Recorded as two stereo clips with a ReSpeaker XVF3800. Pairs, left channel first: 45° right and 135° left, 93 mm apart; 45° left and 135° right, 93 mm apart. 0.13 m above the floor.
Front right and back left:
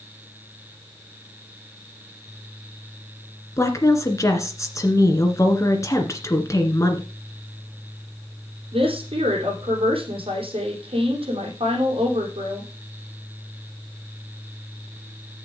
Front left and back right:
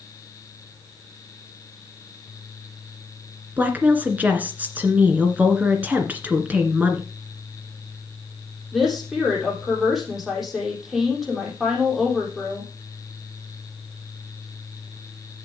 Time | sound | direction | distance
3.6 | a woman speaking | 75° right | 2 m
8.7 | a woman speaking | 135° left | 4.5 m